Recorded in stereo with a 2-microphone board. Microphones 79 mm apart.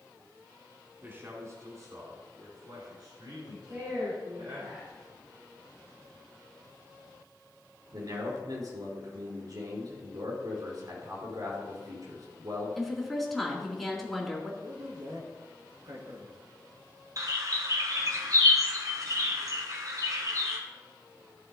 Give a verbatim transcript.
The shell is still soft, their flesh extremely carefully. The narrow peninsula between the James and York rivers had topographical features well. And for the first time, he began to wonder what.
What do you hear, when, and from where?
1.0 s a man speaking: 30° right (ahead or behind), 2.5 m; by 4.7 s 70° right (ahead or behind), 5 m
3.7 s a woman speaking: 65° right (ahead or behind), 4.5 m
7.9 s a man speaking: 60° right (ahead or behind), 3.5 m
12.8 s a woman speaking: centre (ahead or behind), 2.5 m
14.6 s a man speaking: 60° right (ahead or behind), 2.5 m
17.2 s a bird: 50° right (ahead or behind), 1.5 m